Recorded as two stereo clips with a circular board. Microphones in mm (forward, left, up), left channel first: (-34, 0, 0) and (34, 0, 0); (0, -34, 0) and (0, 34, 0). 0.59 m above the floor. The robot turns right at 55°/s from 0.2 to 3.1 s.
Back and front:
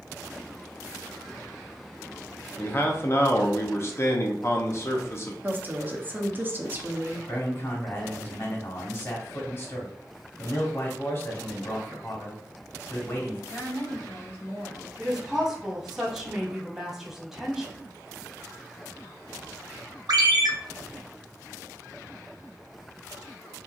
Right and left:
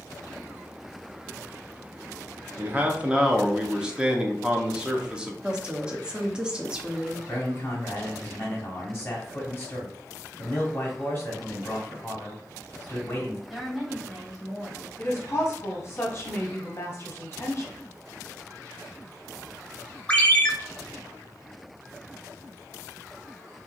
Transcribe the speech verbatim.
In half an hour we were standing upon the surface of... Helston was at some distance from me. Ernie Conrad and his men-at-arms sat foot in stirrup. The milk-white horse that had been brought for Otto stood waiting. There are many things more. It is possible such may be the master's intention.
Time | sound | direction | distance
2.6 | a man speaking | 130° left | 0.7 m
5.4 | a woman speaking | 25° left | 0.7 m
7.3 | a man speaking | 145° right | 1.4 m
13.5 | a woman speaking | straight behind | 1.6 m
15.0 | a woman speaking | 85° right | 1.0 m
20.1 | a ringtone | 20° right | 0.5 m